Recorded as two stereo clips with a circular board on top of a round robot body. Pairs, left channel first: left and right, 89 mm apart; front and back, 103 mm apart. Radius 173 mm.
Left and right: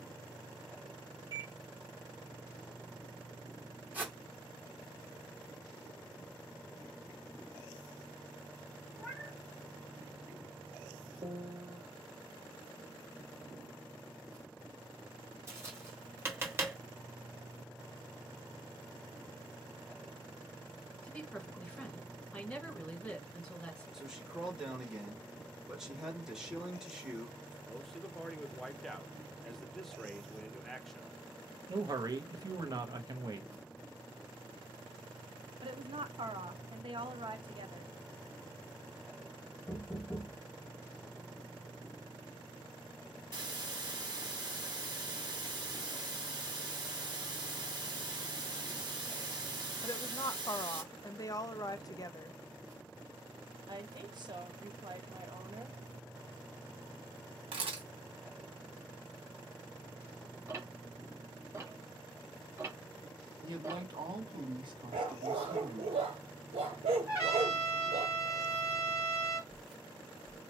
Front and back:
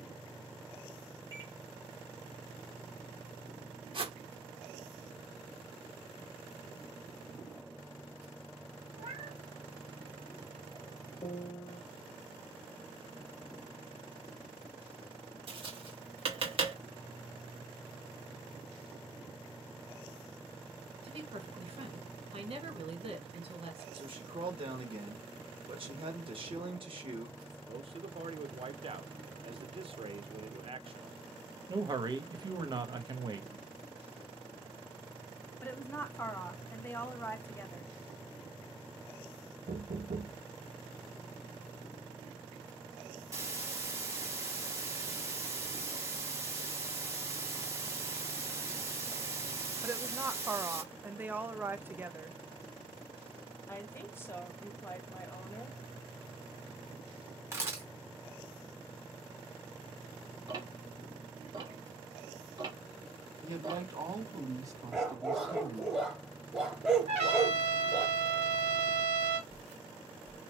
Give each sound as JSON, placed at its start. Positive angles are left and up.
{"t": 1.3, "sound": "a microwave", "azimuth_deg": -125, "distance_m": 1.3}
{"t": 3.9, "sound": "a whoosh", "azimuth_deg": -160, "distance_m": 1.9}
{"t": 8.9, "sound": "a cat meowing", "azimuth_deg": 175, "distance_m": 1.4}
{"t": 11.2, "sound": "a piano", "azimuth_deg": -45, "distance_m": 0.7}
{"t": 15.5, "sound": "tapping", "azimuth_deg": -150, "distance_m": 1.5}
{"t": 21.0, "sound": "a woman speaking", "azimuth_deg": 170, "distance_m": 2.0}
{"t": 23.9, "sound": "a man speaking", "azimuth_deg": -175, "distance_m": 1.6}
{"t": 27.7, "sound": "a man speaking", "azimuth_deg": 175, "distance_m": 1.0}
{"t": 31.7, "sound": "a man speaking", "azimuth_deg": -135, "distance_m": 0.9}
{"t": 35.6, "sound": "a woman speaking", "azimuth_deg": -70, "distance_m": 0.9}
{"t": 39.7, "sound": "knocking", "azimuth_deg": 165, "distance_m": 0.9}
{"t": 43.3, "sound": "a hiss", "azimuth_deg": -125, "distance_m": 1.7}
{"t": 49.8, "sound": "a woman speaking", "azimuth_deg": 115, "distance_m": 0.7}
{"t": 53.7, "sound": "a woman speaking", "azimuth_deg": -65, "distance_m": 1.4}
{"t": 57.5, "sound": "a camera shutter", "azimuth_deg": -115, "distance_m": 0.9}
{"t": 60.5, "sound": "ticking", "azimuth_deg": -145, "distance_m": 1.4}
{"t": 63.4, "sound": "a man speaking", "azimuth_deg": -125, "distance_m": 1.6}
{"t": 64.9, "sound": "a dog barking", "azimuth_deg": -95, "distance_m": 1.2}
{"t": 67.1, "sound": "a trumpet", "azimuth_deg": -160, "distance_m": 0.9}
{"t": 69.5, "sound": "footsteps", "azimuth_deg": -175, "distance_m": 1.4}